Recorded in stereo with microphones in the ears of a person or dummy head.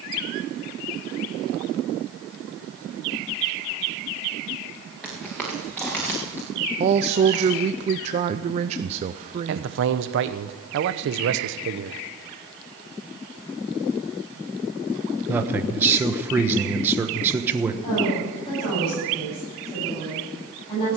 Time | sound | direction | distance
5.0 | footsteps | 5° left (ahead or behind) | 5.5 m
6.8 | a man speaking | 35° right (ahead or behind) | 0.6 m
9.5 | a man speaking | 65° right (ahead or behind) | 1.0 m
15.3 | a man speaking | 10° right (ahead or behind) | 1.2 m
17.8 | a woman speaking | 30° left (ahead or behind) | 9.5 m